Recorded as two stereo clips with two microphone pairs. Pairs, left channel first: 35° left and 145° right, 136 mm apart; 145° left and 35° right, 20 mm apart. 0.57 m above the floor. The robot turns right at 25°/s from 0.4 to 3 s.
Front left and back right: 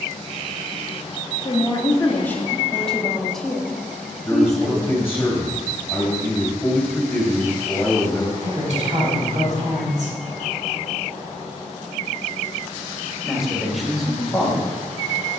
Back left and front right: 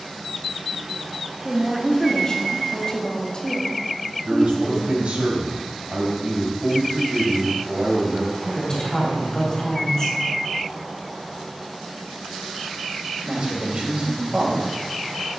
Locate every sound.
1.4 s a woman speaking: 85° left, 1.4 m; by 5.2 s 125° left, 1.4 m
4.2 s a man speaking: 35° right, 3 m
8.4 s a woman speaking: 165° right, 4 m
13.2 s a man speaking: 55° right, 2 m